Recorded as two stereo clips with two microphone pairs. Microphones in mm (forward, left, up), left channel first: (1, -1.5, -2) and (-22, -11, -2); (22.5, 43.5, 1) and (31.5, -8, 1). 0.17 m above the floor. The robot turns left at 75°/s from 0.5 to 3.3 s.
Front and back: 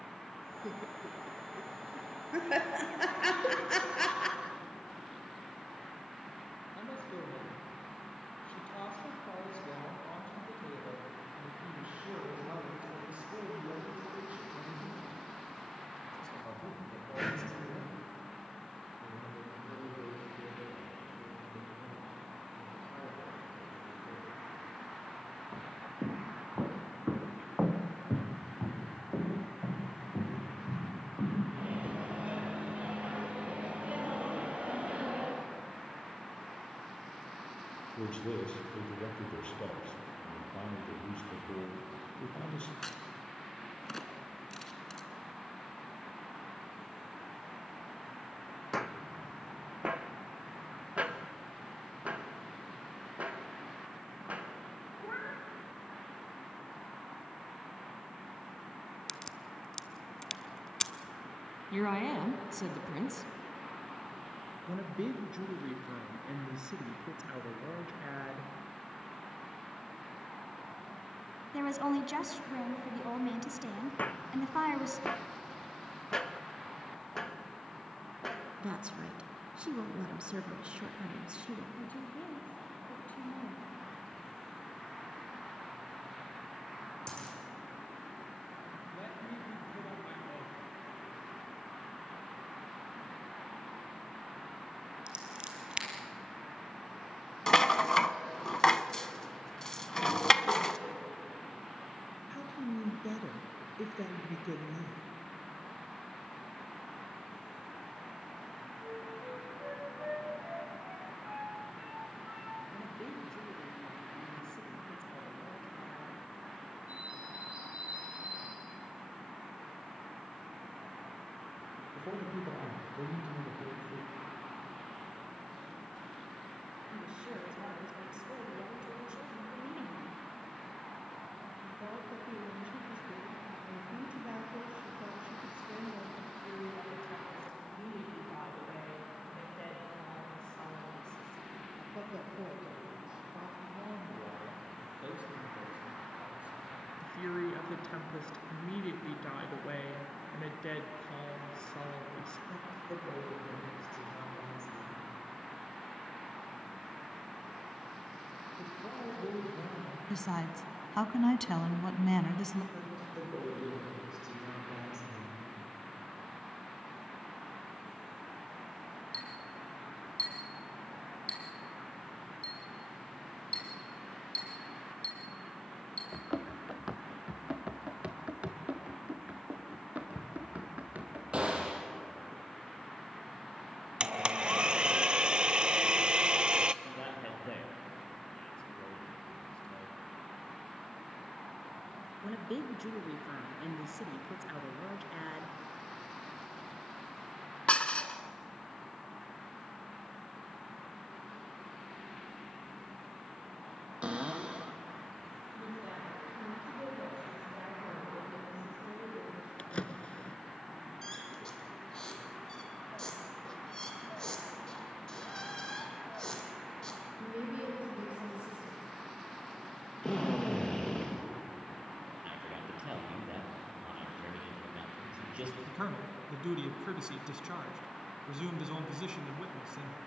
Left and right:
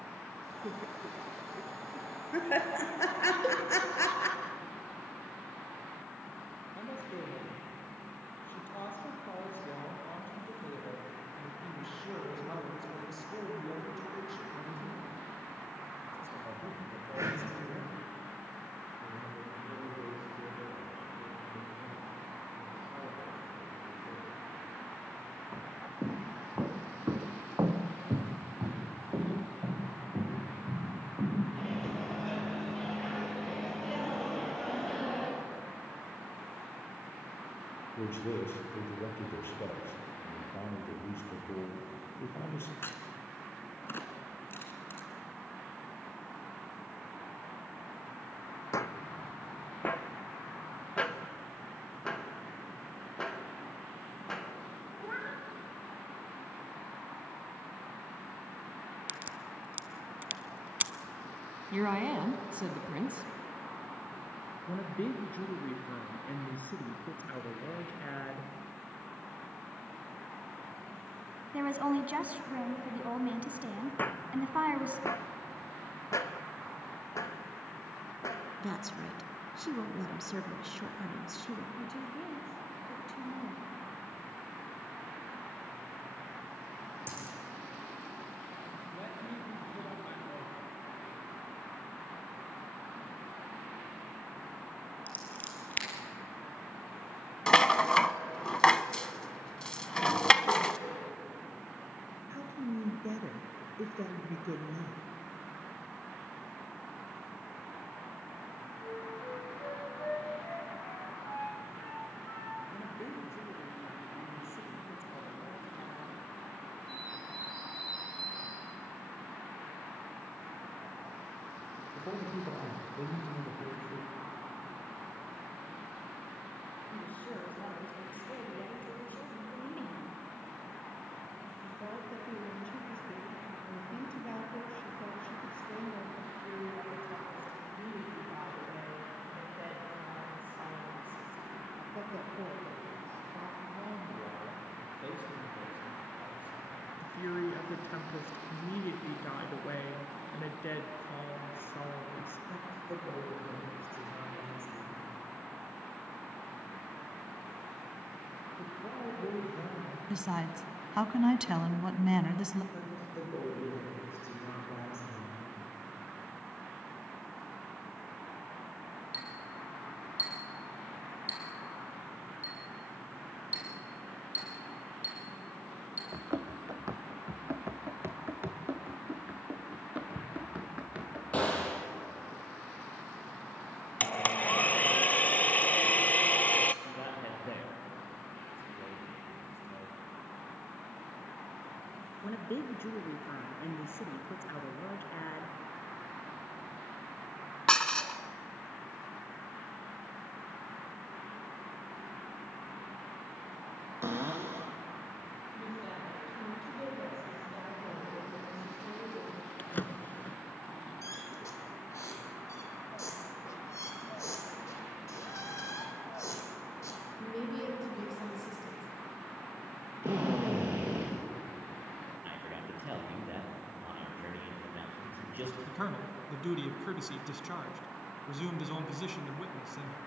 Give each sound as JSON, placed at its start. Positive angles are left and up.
{"t": 0.6, "sound": "laughter", "azimuth_deg": -75, "distance_m": 3.0}
{"t": 3.4, "sound": "a cowbell", "azimuth_deg": 5, "distance_m": 2.5}
{"t": 6.7, "sound": "a woman speaking", "azimuth_deg": 55, "distance_m": 4.5}
{"t": 11.6, "sound": "a woman speaking", "azimuth_deg": -175, "distance_m": 5.5}
{"t": 14.5, "sound": "a man speaking", "azimuth_deg": -45, "distance_m": 7.5}
{"t": 17.1, "sound": "breathing", "azimuth_deg": -60, "distance_m": 4.0}
{"t": 19.0, "sound": "a man speaking", "azimuth_deg": -10, "distance_m": 7.0}
{"t": 25.5, "sound": "footsteps", "azimuth_deg": -165, "distance_m": 2.5}
{"t": 31.5, "sound": "a microwave", "azimuth_deg": 180, "distance_m": 3.5}
{"t": 38.0, "sound": "a man speaking", "azimuth_deg": 65, "distance_m": 4.0}
{"t": 42.8, "sound": "a crack", "azimuth_deg": 90, "distance_m": 2.0}
{"t": 48.7, "sound": "footsteps", "azimuth_deg": 105, "distance_m": 0.6}
{"t": 55.0, "sound": "a cat meowing", "azimuth_deg": 20, "distance_m": 4.5}
{"t": 59.1, "sound": "a crack", "azimuth_deg": -40, "distance_m": 0.6}
{"t": 61.7, "sound": "a woman speaking", "azimuth_deg": -55, "distance_m": 1.1}
{"t": 64.7, "sound": "a woman speaking", "azimuth_deg": 150, "distance_m": 1.9}
{"t": 71.5, "sound": "a woman speaking", "azimuth_deg": -80, "distance_m": 1.3}
{"t": 74.0, "sound": "footsteps", "azimuth_deg": 45, "distance_m": 0.6}
{"t": 78.6, "sound": "a woman speaking", "azimuth_deg": -165, "distance_m": 1.5}
{"t": 81.8, "sound": "a woman speaking", "azimuth_deg": 15, "distance_m": 4.0}
{"t": 87.1, "sound": "a dropped coin", "azimuth_deg": -35, "distance_m": 4.0}
{"t": 88.9, "sound": "a man speaking", "azimuth_deg": 50, "distance_m": 3.5}
{"t": 95.1, "sound": "scissors", "azimuth_deg": 155, "distance_m": 3.0}
{"t": 97.5, "sound": "a rattle", "azimuth_deg": 55, "distance_m": 0.8}
{"t": 102.3, "sound": "a woman speaking", "azimuth_deg": -70, "distance_m": 2.0}
{"t": 108.8, "sound": "a flute", "azimuth_deg": 130, "distance_m": 10.0}
{"t": 112.7, "sound": "a woman speaking", "azimuth_deg": 80, "distance_m": 4.0}
{"t": 116.9, "sound": "a bird", "azimuth_deg": 180, "distance_m": 4.5}
{"t": 122.0, "sound": "a man speaking", "azimuth_deg": 165, "distance_m": 4.5}
{"t": 126.9, "sound": "a woman speaking", "azimuth_deg": 155, "distance_m": 4.5}
{"t": 131.6, "sound": "a woman speaking", "azimuth_deg": 165, "distance_m": 5.0}
{"t": 136.3, "sound": "a woman speaking", "azimuth_deg": -30, "distance_m": 8.5}
{"t": 141.8, "sound": "a man speaking", "azimuth_deg": -110, "distance_m": 7.0}
{"t": 143.7, "sound": "a man speaking", "azimuth_deg": -140, "distance_m": 4.5}
{"t": 147.0, "sound": "a woman speaking", "azimuth_deg": 70, "distance_m": 2.0}
{"t": 152.5, "sound": "a woman speaking", "azimuth_deg": -40, "distance_m": 7.5}
{"t": 158.6, "sound": "a man speaking", "azimuth_deg": 55, "distance_m": 3.5}
{"t": 160.1, "sound": "a woman speaking", "azimuth_deg": -25, "distance_m": 1.0}
{"t": 162.7, "sound": "a woman speaking", "azimuth_deg": 135, "distance_m": 9.5}
{"t": 169.1, "sound": "a clink", "azimuth_deg": -25, "distance_m": 4.0}
{"t": 176.1, "sound": "running footsteps", "azimuth_deg": -55, "distance_m": 1.2}
{"t": 181.3, "sound": "a gunshot", "azimuth_deg": 160, "distance_m": 4.0}
{"t": 184.0, "sound": "a blender", "azimuth_deg": 155, "distance_m": 0.7}
{"t": 186.8, "sound": "a man speaking", "azimuth_deg": 65, "distance_m": 4.0}
{"t": 192.2, "sound": "a woman speaking", "azimuth_deg": 120, "distance_m": 1.8}
{"t": 197.7, "sound": "dishes clattering", "azimuth_deg": 30, "distance_m": 1.1}
{"t": 204.0, "sound": "a cupboard door", "azimuth_deg": -115, "distance_m": 3.0}
{"t": 205.6, "sound": "a woman speaking", "azimuth_deg": -175, "distance_m": 6.5}
{"t": 209.6, "sound": "a drawer", "azimuth_deg": 55, "distance_m": 0.5}
{"t": 211.0, "sound": "a squeak", "azimuth_deg": 85, "distance_m": 3.5}
{"t": 217.2, "sound": "a woman speaking", "azimuth_deg": -170, "distance_m": 6.0}
{"t": 220.0, "sound": "a drill", "azimuth_deg": -45, "distance_m": 7.5}
{"t": 222.2, "sound": "a man speaking", "azimuth_deg": -130, "distance_m": 4.5}
{"t": 225.7, "sound": "a man speaking", "azimuth_deg": -160, "distance_m": 1.5}